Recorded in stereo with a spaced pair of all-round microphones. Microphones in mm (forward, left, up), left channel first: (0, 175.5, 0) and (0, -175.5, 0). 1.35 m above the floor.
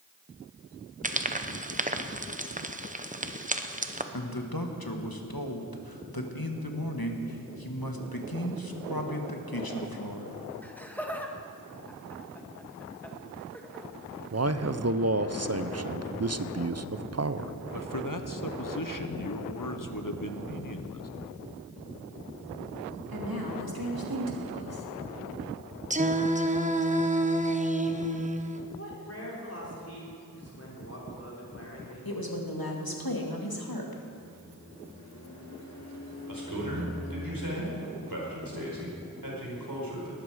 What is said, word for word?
And the doctor was told that in the morning he must begin scrubbing the kitchen floor. Why has the law sanctioned this abuse of power? But for that supposition, your words would have been meaningless. And now, a strange thing took place. Time. What rare philosophy is when what was admiring? It was when the lad was playing on his harp. A schooner, did you say? Question, Stacy. Edging closer to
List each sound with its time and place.
1.0 s frying: 20° right (ahead or behind), 0.8 m
4.1 s a man speaking: 80° left, 1.6 m
10.6 s laughter: 5° left (ahead or behind), 1.7 m
14.3 s a man speaking: 45° right (ahead or behind), 0.6 m
17.7 s a man speaking: 65° left (ahead or behind), 1.0 m
23.1 s a woman speaking: 85° right, 2.5 m
25.9 s singing: 20° right (ahead or behind), 0.8 m
28.8 s a man speaking: 45° left (ahead or behind), 3 m
32.0 s a woman speaking: 85° left, 2 m
34.1 s a microwave: 50° left (ahead or behind), 2.5 m
36.3 s a man speaking: 70° right (ahead or behind), 4.5 m